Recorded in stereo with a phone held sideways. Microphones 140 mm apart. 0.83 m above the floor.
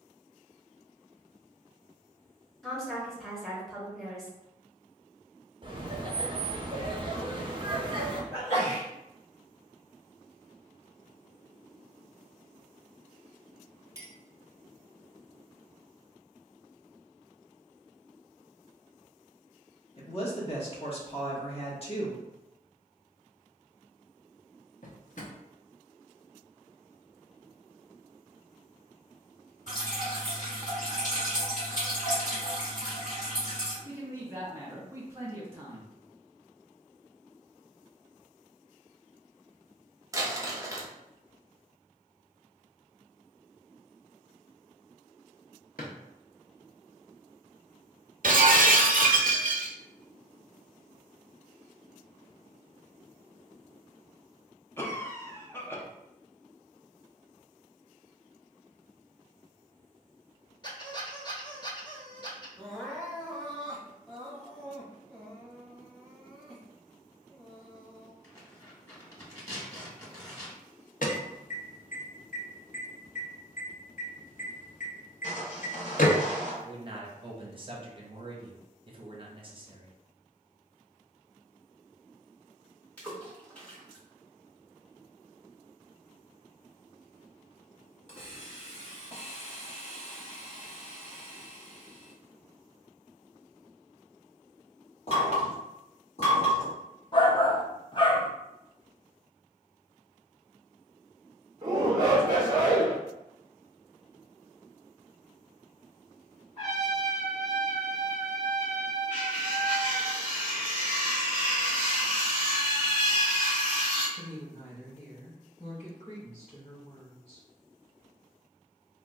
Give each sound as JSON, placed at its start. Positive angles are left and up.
{"t": 2.6, "sound": "a woman speaking", "side_deg": 0, "distance_m": 0.9}
{"t": 5.6, "sound": "laughter", "side_deg": -35, "distance_m": 0.8}
{"t": 8.3, "sound": "a sneeze", "side_deg": 45, "distance_m": 1.5}
{"t": 13.9, "sound": "a clink", "side_deg": -20, "distance_m": 0.7}
{"t": 20.0, "sound": "a man speaking", "side_deg": 45, "distance_m": 1.1}
{"t": 24.8, "sound": "a drawer", "side_deg": 60, "distance_m": 0.7}
{"t": 29.7, "sound": "dripping", "side_deg": 55, "distance_m": 1.7}
{"t": 33.9, "sound": "a man speaking", "side_deg": -20, "distance_m": 1.0}
{"t": 40.1, "sound": "crumpling", "side_deg": -25, "distance_m": 0.6}
{"t": 45.8, "sound": "a drawer", "side_deg": 85, "distance_m": 0.7}
{"t": 48.2, "sound": "breaking glass", "side_deg": -70, "distance_m": 0.5}
{"t": 54.8, "sound": "a cough", "side_deg": 15, "distance_m": 0.7}
{"t": 60.6, "sound": "a squeak", "side_deg": 35, "distance_m": 0.9}
{"t": 62.6, "sound": "crying", "side_deg": 5, "distance_m": 0.9}
{"t": 68.2, "sound": "tearing paper", "side_deg": 25, "distance_m": 0.9}
{"t": 71.0, "sound": "an alarm", "side_deg": 65, "distance_m": 0.6}
{"t": 75.2, "sound": "sawing", "side_deg": 60, "distance_m": 1.2}
{"t": 76.6, "sound": "a man speaking", "side_deg": -35, "distance_m": 0.8}
{"t": 83.0, "sound": "a splash", "side_deg": 10, "distance_m": 1.4}
{"t": 88.1, "sound": "a hiss", "side_deg": 50, "distance_m": 1.1}
{"t": 95.1, "sound": "knocking", "side_deg": 45, "distance_m": 1.3}
{"t": 97.1, "sound": "a shout", "side_deg": 35, "distance_m": 0.5}
{"t": 101.6, "sound": "a shout", "side_deg": -30, "distance_m": 0.6}
{"t": 106.6, "sound": "a trumpet", "side_deg": 50, "distance_m": 1.3}
{"t": 109.1, "sound": "cutlery clinking", "side_deg": 55, "distance_m": 1.5}
{"t": 114.2, "sound": "a woman speaking", "side_deg": 40, "distance_m": 0.8}